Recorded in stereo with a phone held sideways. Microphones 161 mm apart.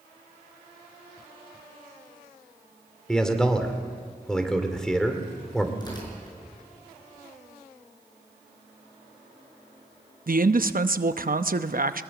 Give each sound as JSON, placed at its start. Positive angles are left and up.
{"t": 3.1, "sound": "a man speaking", "side_deg": 5, "distance_m": 2.5}
{"t": 5.8, "sound": "tearing paper", "side_deg": 25, "distance_m": 6.0}
{"t": 10.3, "sound": "a man speaking", "side_deg": -60, "distance_m": 0.8}